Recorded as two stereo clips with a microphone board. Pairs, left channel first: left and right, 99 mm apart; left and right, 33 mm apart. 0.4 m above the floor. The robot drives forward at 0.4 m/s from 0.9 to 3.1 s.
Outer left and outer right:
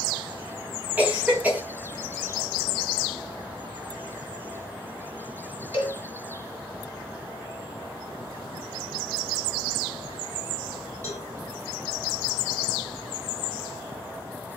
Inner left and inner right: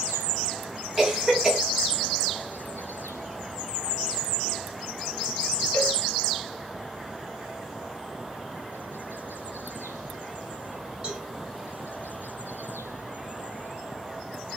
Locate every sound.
1.0 s a cough: 15° right (ahead or behind), 1.6 m
5.7 s a cowbell: 55° left (ahead or behind), 0.9 m
11.0 s a cowbell: 30° right (ahead or behind), 3 m